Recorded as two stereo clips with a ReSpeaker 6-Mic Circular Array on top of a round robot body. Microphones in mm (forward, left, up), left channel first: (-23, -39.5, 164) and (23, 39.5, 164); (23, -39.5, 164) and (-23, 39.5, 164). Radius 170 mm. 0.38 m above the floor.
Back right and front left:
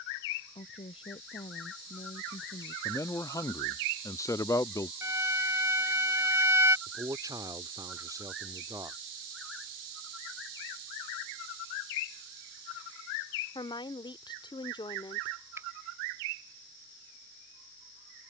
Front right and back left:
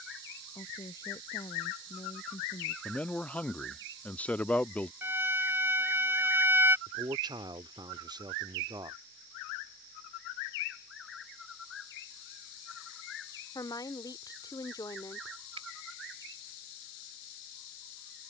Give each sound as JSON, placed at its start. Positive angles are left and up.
{"t": 0.6, "sound": "a woman speaking", "azimuth_deg": -105}
{"t": 2.9, "sound": "a man speaking", "azimuth_deg": -125}
{"t": 5.0, "sound": "a violin", "azimuth_deg": 80}
{"t": 6.9, "sound": "a man speaking", "azimuth_deg": 100}
{"t": 13.6, "sound": "a woman speaking", "azimuth_deg": -100}
{"t": 15.6, "sound": "a finger snap", "azimuth_deg": 120}